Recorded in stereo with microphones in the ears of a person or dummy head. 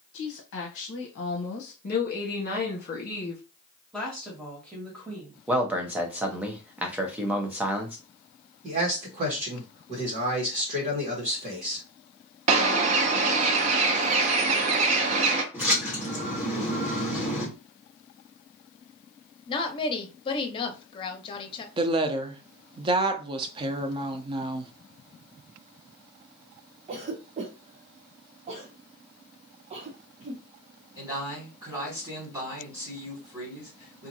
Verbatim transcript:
She's actually almost... No eighty-nine for Eve. Last of all came the Queen. Wellburn said suddenly, after a few moments' silence. He asked the question with his eyes straight on the other's face. Not many, but enough, growled Johnny Chuck. The letter. That was paramount now. And I, could I stand by and see you freeze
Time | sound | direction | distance
0.1 | a woman speaking | 65° left (ahead or behind) | 0.8 m
1.8 | a woman speaking | 55° left (ahead or behind) | 1.2 m
3.9 | a woman speaking | 5° left (ahead or behind) | 1.5 m
5.5 | a man speaking | 5° right (ahead or behind) | 0.7 m
8.6 | a man speaking | 45° right (ahead or behind) | 1.3 m
12.5 | a bird | 40° right (ahead or behind) | 0.6 m
15.5 | a splash | 5° right (ahead or behind) | 1.2 m
19.5 | a woman speaking | 25° left (ahead or behind) | 0.7 m
21.8 | a woman speaking | 30° right (ahead or behind) | 0.6 m
26.9 | a cough | 35° right (ahead or behind) | 0.7 m
30.9 | a man speaking | 20° right (ahead or behind) | 2 m